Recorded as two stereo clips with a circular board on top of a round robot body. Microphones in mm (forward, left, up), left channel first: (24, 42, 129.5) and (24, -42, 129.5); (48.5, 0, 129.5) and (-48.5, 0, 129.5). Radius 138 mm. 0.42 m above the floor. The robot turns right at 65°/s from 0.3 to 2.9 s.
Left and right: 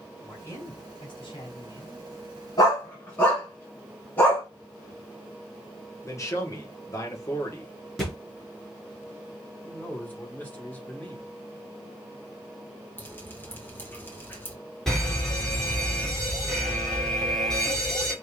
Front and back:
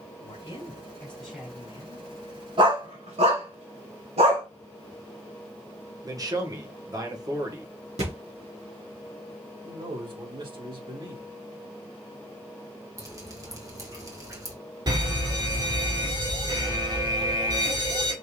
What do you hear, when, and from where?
0.2 s a man speaking: 20° left, 4 m; by 2.0 s 135° left, 4 m
2.6 s a dog barking: 140° left, 1.9 m; by 4.4 s 160° left, 1.9 m
6.0 s a man speaking: 135° left, 1.7 m
8.0 s a thud: 175° left, 3 m
9.6 s a man speaking: 155° left, 2.5 m
13.0 s dripping: 145° left, 1.7 m
14.9 s a fire alarm: 175° left, 2.5 m